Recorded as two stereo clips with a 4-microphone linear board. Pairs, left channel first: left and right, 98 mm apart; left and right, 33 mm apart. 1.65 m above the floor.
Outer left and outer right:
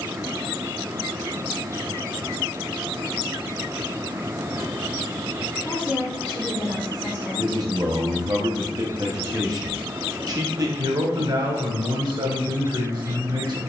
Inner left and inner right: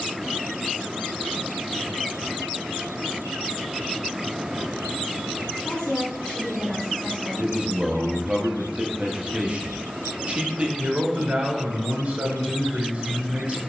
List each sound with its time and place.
5.7 s a woman speaking: 20° left (ahead or behind), 1.3 m
7.4 s a man speaking: 40° right (ahead or behind), 0.7 m
10.8 s a man speaking: 50° right (ahead or behind), 0.8 m